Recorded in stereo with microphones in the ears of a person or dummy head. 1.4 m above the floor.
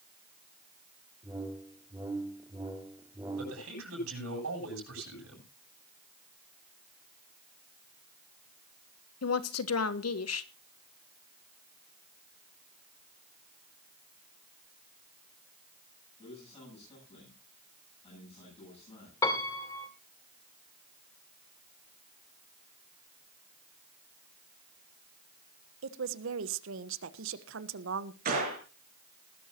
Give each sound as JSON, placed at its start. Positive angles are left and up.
{"t": 1.2, "sound": "a whoosh", "side_deg": -15, "distance_m": 1.2}
{"t": 3.4, "sound": "a man speaking", "side_deg": -75, "distance_m": 9.0}
{"t": 9.2, "sound": "a woman speaking", "side_deg": 75, "distance_m": 1.3}
{"t": 16.2, "sound": "a man speaking", "side_deg": 30, "distance_m": 10.0}
{"t": 19.2, "sound": "a piano", "side_deg": 20, "distance_m": 1.4}
{"t": 25.8, "sound": "a woman speaking", "side_deg": -70, "distance_m": 1.2}
{"t": 28.2, "sound": "a gunshot", "side_deg": -45, "distance_m": 4.5}